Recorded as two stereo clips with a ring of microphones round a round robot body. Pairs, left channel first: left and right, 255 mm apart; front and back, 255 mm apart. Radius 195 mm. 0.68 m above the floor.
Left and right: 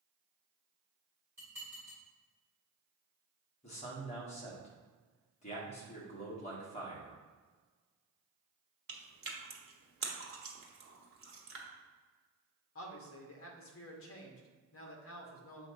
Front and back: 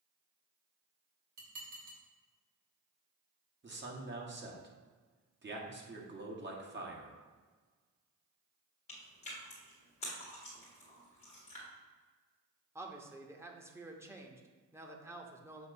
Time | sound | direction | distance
1.4 | dishes clattering | 175° right | 1.9 m
3.6 | a man speaking | 150° left | 1.4 m
8.9 | chewing | 65° right | 1.5 m
12.8 | a man speaking | 100° left | 1.0 m